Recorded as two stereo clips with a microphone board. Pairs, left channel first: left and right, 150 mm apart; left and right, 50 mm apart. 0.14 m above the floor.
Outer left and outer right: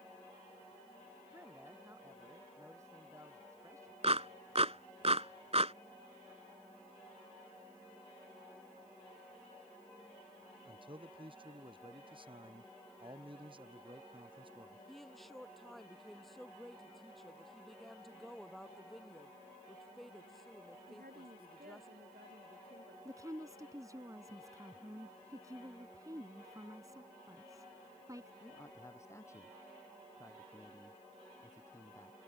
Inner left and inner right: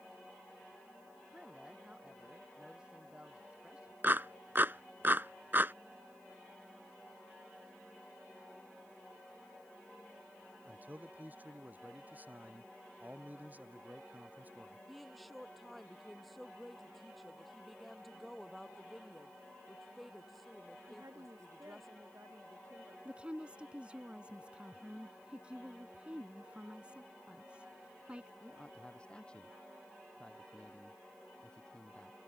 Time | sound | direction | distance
1.3 | a woman speaking | 15° right (ahead or behind) | ?
4.0 | a clap | 45° right (ahead or behind) | ?
10.7 | a man speaking | 35° right (ahead or behind) | ?
14.9 | a woman speaking | centre (ahead or behind) | ?
20.9 | a woman speaking | 85° right | ?
23.1 | a woman speaking | 25° right (ahead or behind) | ?
28.4 | a man speaking | 20° left (ahead or behind) | ?